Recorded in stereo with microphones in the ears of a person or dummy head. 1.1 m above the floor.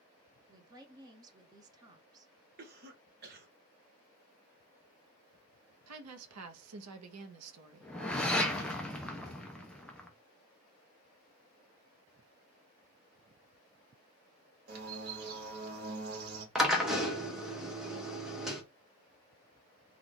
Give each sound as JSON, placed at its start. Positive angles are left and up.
{"t": 0.5, "sound": "a woman speaking", "side_deg": -20, "distance_m": 0.7}
{"t": 2.6, "sound": "a cough", "side_deg": -45, "distance_m": 1.1}
{"t": 5.9, "sound": "a woman speaking", "side_deg": -85, "distance_m": 0.8}
{"t": 7.8, "sound": "a whoosh", "side_deg": 5, "distance_m": 0.7}
{"t": 14.7, "sound": "a bird", "side_deg": -55, "distance_m": 1.3}
{"t": 16.6, "sound": "a drill", "side_deg": 0, "distance_m": 0.7}